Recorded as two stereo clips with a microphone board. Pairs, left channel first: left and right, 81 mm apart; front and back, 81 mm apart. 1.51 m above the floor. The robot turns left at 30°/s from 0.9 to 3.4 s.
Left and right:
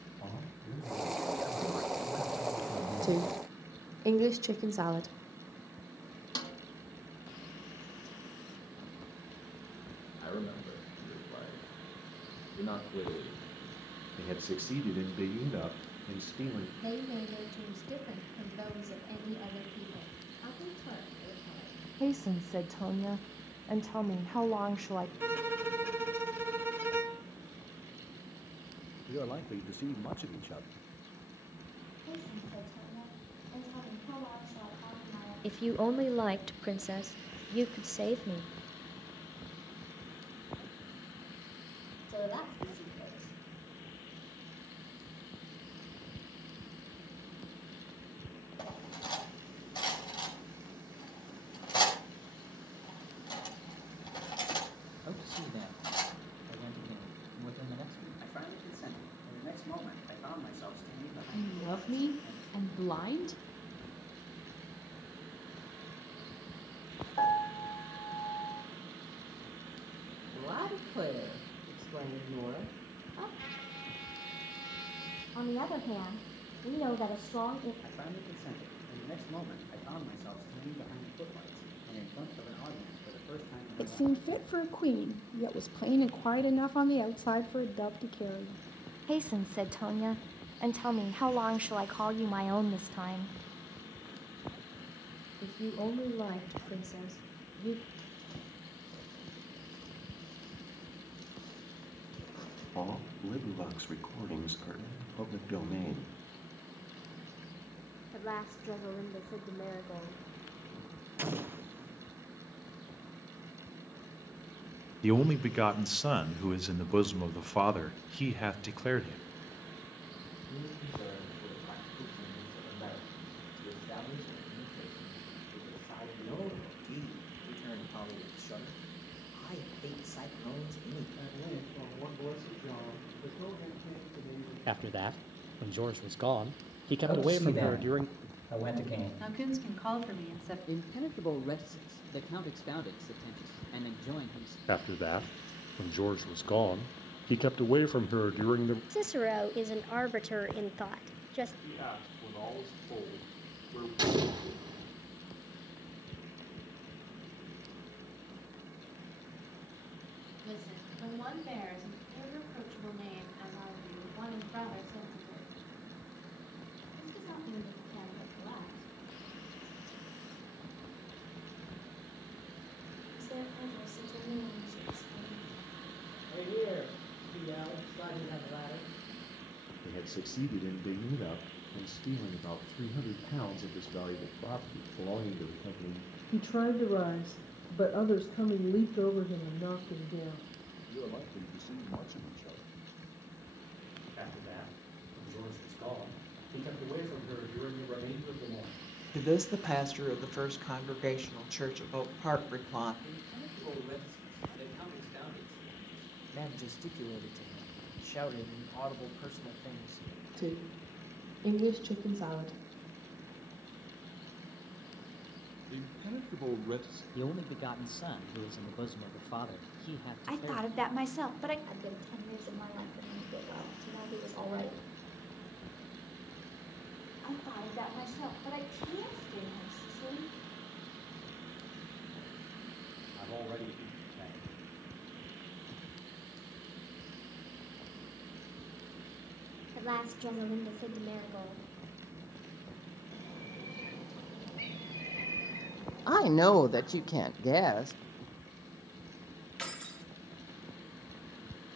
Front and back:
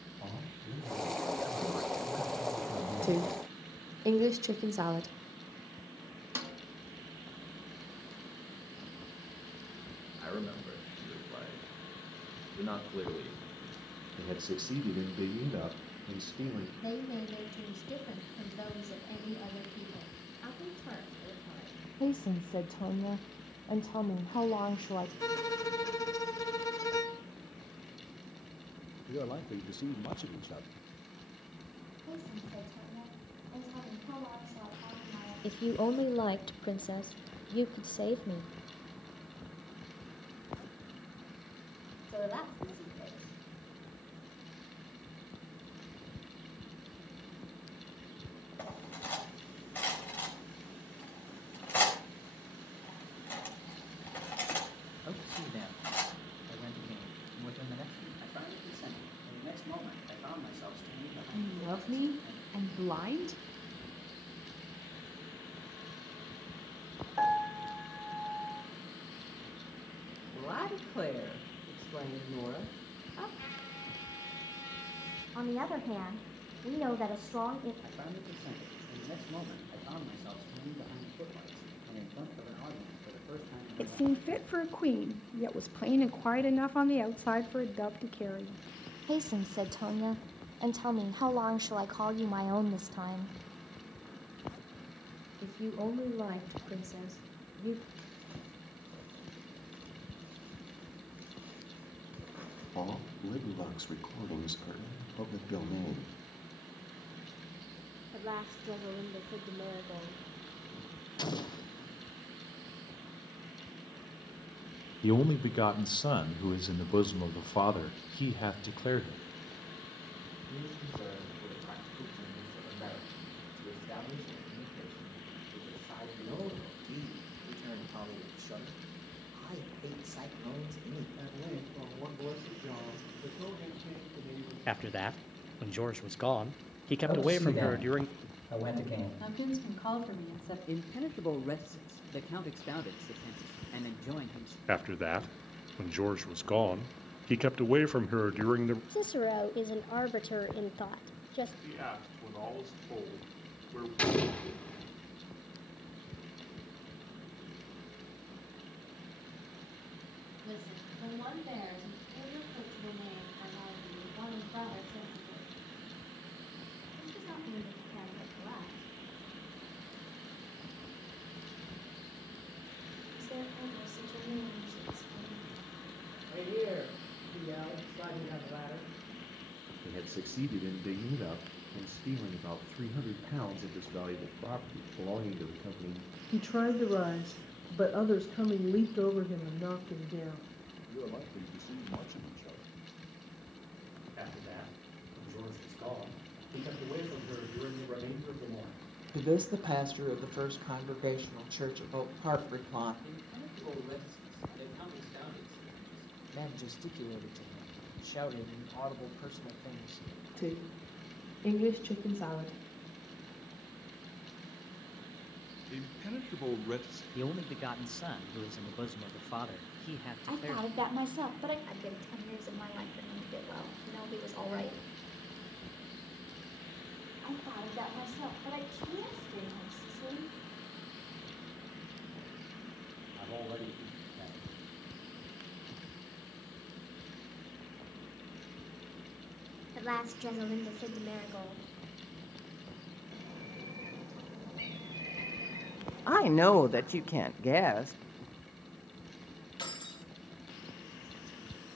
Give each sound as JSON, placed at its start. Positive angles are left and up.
{"t": 0.2, "sound": "a man speaking", "azimuth_deg": 125, "distance_m": 6.5}
{"t": 3.0, "sound": "a woman speaking", "azimuth_deg": -125, "distance_m": 0.9}
{"t": 6.3, "sound": "a snare drum", "azimuth_deg": 120, "distance_m": 2.5}
{"t": 10.2, "sound": "a man speaking", "azimuth_deg": 90, "distance_m": 1.8}
{"t": 14.2, "sound": "a man speaking", "azimuth_deg": -155, "distance_m": 1.5}
{"t": 16.8, "sound": "a woman speaking", "azimuth_deg": -40, "distance_m": 2.0}
{"t": 20.4, "sound": "a woman speaking", "azimuth_deg": 75, "distance_m": 2.5}
{"t": 22.0, "sound": "a woman speaking", "azimuth_deg": 0, "distance_m": 0.6}
{"t": 25.2, "sound": "a violin", "azimuth_deg": -35, "distance_m": 1.1}
{"t": 29.1, "sound": "a man speaking", "azimuth_deg": 25, "distance_m": 0.9}
{"t": 32.1, "sound": "a woman speaking", "azimuth_deg": 140, "distance_m": 4.0}
{"t": 35.4, "sound": "a woman speaking", "azimuth_deg": -5, "distance_m": 0.8}
{"t": 42.1, "sound": "a woman speaking", "azimuth_deg": 70, "distance_m": 3.5}
{"t": 48.6, "sound": "cutlery clinking", "azimuth_deg": 65, "distance_m": 5.0}
{"t": 55.0, "sound": "a man speaking", "azimuth_deg": -110, "distance_m": 2.0}
{"t": 58.2, "sound": "a man speaking", "azimuth_deg": 150, "distance_m": 4.5}
{"t": 61.3, "sound": "a woman speaking", "azimuth_deg": 125, "distance_m": 1.0}
{"t": 67.2, "sound": "a piano", "azimuth_deg": 115, "distance_m": 3.5}
{"t": 70.3, "sound": "a woman speaking", "azimuth_deg": -75, "distance_m": 1.7}
{"t": 73.4, "sound": "a trumpet", "azimuth_deg": 55, "distance_m": 5.5}
{"t": 75.3, "sound": "a woman speaking", "azimuth_deg": 105, "distance_m": 1.4}
{"t": 77.8, "sound": "a man speaking", "azimuth_deg": 150, "distance_m": 1.5}
{"t": 83.8, "sound": "a woman speaking", "azimuth_deg": 70, "distance_m": 0.7}
{"t": 89.1, "sound": "a woman speaking", "azimuth_deg": -160, "distance_m": 0.6}
{"t": 95.4, "sound": "a woman speaking", "azimuth_deg": 135, "distance_m": 2.5}
{"t": 98.0, "sound": "a drawer", "azimuth_deg": 110, "distance_m": 3.0}
{"t": 102.8, "sound": "a man speaking", "azimuth_deg": 25, "distance_m": 2.0}
{"t": 108.1, "sound": "a woman speaking", "azimuth_deg": 150, "distance_m": 0.9}
{"t": 111.2, "sound": "an explosion", "azimuth_deg": -25, "distance_m": 0.6}
{"t": 115.0, "sound": "a man speaking", "azimuth_deg": -5, "distance_m": 1.0}
{"t": 120.5, "sound": "a man speaking", "azimuth_deg": 75, "distance_m": 6.5}
{"t": 126.1, "sound": "a man speaking", "azimuth_deg": 145, "distance_m": 2.5}
{"t": 131.2, "sound": "a man speaking", "azimuth_deg": 120, "distance_m": 2.0}
{"t": 134.7, "sound": "a man speaking", "azimuth_deg": -80, "distance_m": 0.6}
{"t": 137.1, "sound": "a man speaking", "azimuth_deg": 50, "distance_m": 5.5}
{"t": 139.2, "sound": "a woman speaking", "azimuth_deg": 5, "distance_m": 3.0}
{"t": 140.7, "sound": "a man speaking", "azimuth_deg": 55, "distance_m": 0.7}
{"t": 144.7, "sound": "a man speaking", "azimuth_deg": 100, "distance_m": 0.6}
{"t": 148.9, "sound": "a woman speaking", "azimuth_deg": -5, "distance_m": 0.5}
{"t": 151.6, "sound": "a man speaking", "azimuth_deg": 95, "distance_m": 3.5}
{"t": 154.0, "sound": "an explosion", "azimuth_deg": -75, "distance_m": 2.0}
{"t": 160.4, "sound": "a woman speaking", "azimuth_deg": -170, "distance_m": 9.0}
{"t": 167.0, "sound": "a woman speaking", "azimuth_deg": 105, "distance_m": 5.5}
{"t": 173.2, "sound": "a woman speaking", "azimuth_deg": -140, "distance_m": 6.5}
{"t": 176.3, "sound": "a man speaking", "azimuth_deg": 125, "distance_m": 4.5}
{"t": 179.8, "sound": "a man speaking", "azimuth_deg": 120, "distance_m": 1.3}
{"t": 186.3, "sound": "a woman speaking", "azimuth_deg": 85, "distance_m": 1.3}
{"t": 190.9, "sound": "a man speaking", "azimuth_deg": 50, "distance_m": 1.9}
{"t": 194.2, "sound": "a man speaking", "azimuth_deg": -135, "distance_m": 6.5}
{"t": 199.1, "sound": "a woman speaking", "azimuth_deg": -175, "distance_m": 1.6}
{"t": 203.0, "sound": "a man speaking", "azimuth_deg": -155, "distance_m": 10.0}
{"t": 206.3, "sound": "a man speaking", "azimuth_deg": 35, "distance_m": 1.9}
{"t": 210.4, "sound": "a woman speaking", "azimuth_deg": -70, "distance_m": 1.7}
{"t": 215.7, "sound": "a man speaking", "azimuth_deg": -90, "distance_m": 1.1}
{"t": 217.2, "sound": "a man speaking", "azimuth_deg": 80, "distance_m": 0.9}
{"t": 220.3, "sound": "a woman speaking", "azimuth_deg": 180, "distance_m": 1.4}
{"t": 221.7, "sound": "a woman speaking", "azimuth_deg": -100, "distance_m": 3.0}
{"t": 227.2, "sound": "a woman speaking", "azimuth_deg": 135, "distance_m": 4.5}
{"t": 233.2, "sound": "a man speaking", "azimuth_deg": -155, "distance_m": 3.5}
{"t": 239.8, "sound": "a woman speaking", "azimuth_deg": -95, "distance_m": 2.0}
{"t": 243.1, "sound": "a bird", "azimuth_deg": 140, "distance_m": 5.0}
{"t": 246.1, "sound": "a woman speaking", "azimuth_deg": 60, "distance_m": 0.5}
{"t": 249.6, "sound": "keys jangling", "azimuth_deg": 10, "distance_m": 2.5}